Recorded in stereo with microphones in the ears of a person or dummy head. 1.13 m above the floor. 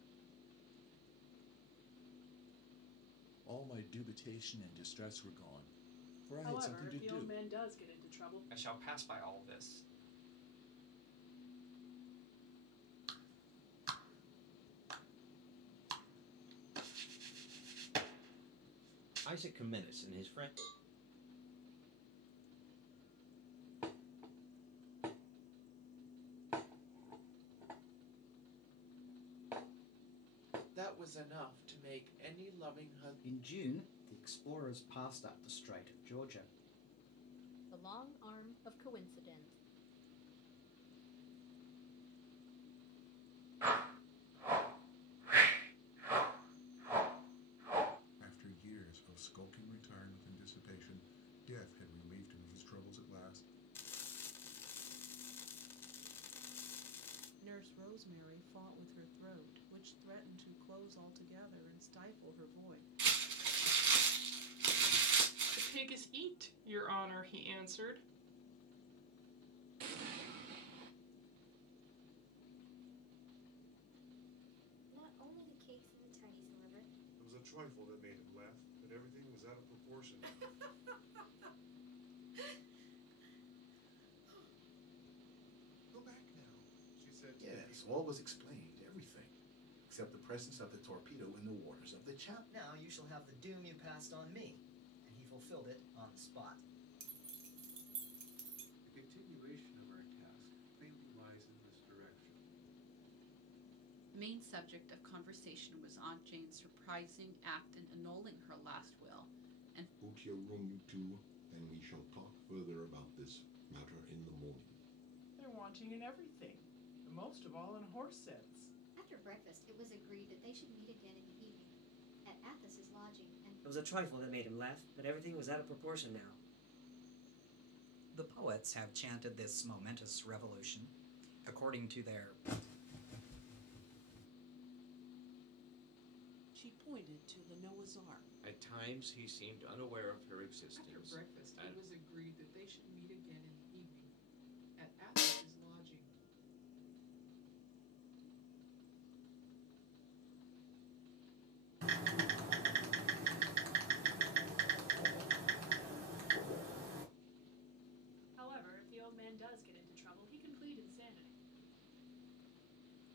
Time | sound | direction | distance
3.5 | a man speaking | 15° left (ahead or behind) | 0.5 m
6.4 | a woman speaking | 50° left (ahead or behind) | 0.8 m
8.5 | a man speaking | 55° right (ahead or behind) | 2.5 m
13.1 | a clap | 20° right (ahead or behind) | 1.1 m
19.2 | a man speaking | 35° right (ahead or behind) | 0.7 m
20.6 | a cowbell | 55° right (ahead or behind) | 2.5 m
23.8 | dishes clattering | 10° right (ahead or behind) | 0.9 m
30.8 | a woman speaking | 40° right (ahead or behind) | 3 m
33.2 | a man speaking | 40° left (ahead or behind) | 0.7 m
37.7 | a woman speaking | 15° left (ahead or behind) | 0.6 m
43.6 | a whoosh | 15° right (ahead or behind) | 0.8 m
48.2 | a man speaking | 65° left (ahead or behind) | 1.1 m
53.8 | frying | 10° left (ahead or behind) | 0.6 m
57.4 | a woman speaking | 80° right | 0.8 m
63.0 | crumpling | 30° right (ahead or behind) | 1.7 m
65.6 | a woman speaking | 55° right (ahead or behind) | 1.5 m
69.8 | an explosion | 45° right (ahead or behind) | 0.6 m
74.9 | a woman speaking | 60° right (ahead or behind) | 2.5 m
77.2 | a man speaking | 65° right (ahead or behind) | 3 m
80.2 | a giggle | 70° right (ahead or behind) | 1.1 m
85.9 | a man speaking | 80° right | 2.5 m
87.4 | a man speaking | 85° right | 2 m
92.5 | a man speaking | 65° right (ahead or behind) | 3.5 m
97.0 | keys jangling | 60° right (ahead or behind) | 0.8 m
98.8 | a man speaking | 70° right (ahead or behind) | 2 m
104.1 | a woman speaking | 70° right (ahead or behind) | 1.1 m
110.0 | a man speaking | 40° right (ahead or behind) | 0.9 m
115.4 | a woman speaking | centre (ahead or behind) | 1.4 m
119.0 | a woman speaking | 80° right | 1.8 m
123.6 | a man speaking | 80° right | 1.3 m
128.1 | a man speaking | 65° right (ahead or behind) | 0.7 m
132.4 | a bird | 10° left (ahead or behind) | 0.8 m
136.6 | a woman speaking | 25° right (ahead or behind) | 0.5 m
138.4 | a man speaking | 25° right (ahead or behind) | 0.9 m
140.8 | a woman speaking | 70° right (ahead or behind) | 2.5 m
145.2 | a snare drum | 70° left (ahead or behind) | 0.6 m
151.8 | typing on a keyboard | 45° right (ahead or behind) | 2.5 m
158.4 | a woman speaking | 85° right | 2 m